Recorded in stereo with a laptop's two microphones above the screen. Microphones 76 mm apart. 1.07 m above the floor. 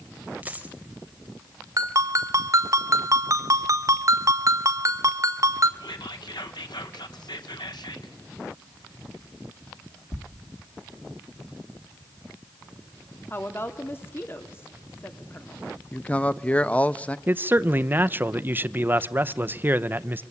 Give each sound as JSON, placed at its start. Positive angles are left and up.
{"t": 0.4, "sound": "a dropped coin", "side_deg": -20, "distance_m": 2.5}
{"t": 1.8, "sound": "a ringtone", "side_deg": -45, "distance_m": 1.7}
{"t": 5.8, "sound": "whispering", "side_deg": 70, "distance_m": 2.5}
{"t": 10.1, "sound": "a thud", "side_deg": 10, "distance_m": 0.7}
{"t": 13.3, "sound": "a woman speaking", "side_deg": 30, "distance_m": 2.5}
{"t": 15.9, "sound": "a man speaking", "side_deg": 20, "distance_m": 0.8}
{"t": 17.3, "sound": "a man speaking", "side_deg": -25, "distance_m": 0.8}